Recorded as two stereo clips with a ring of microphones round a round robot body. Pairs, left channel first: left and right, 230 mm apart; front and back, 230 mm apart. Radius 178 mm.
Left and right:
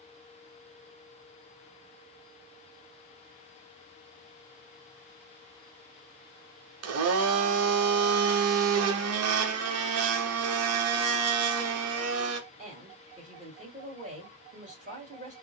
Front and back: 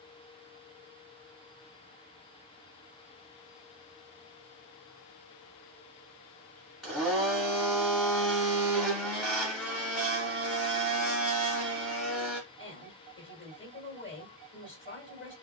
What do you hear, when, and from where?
6.8 s a blender: 90° right, 0.5 m
12.6 s a woman speaking: 35° right, 2 m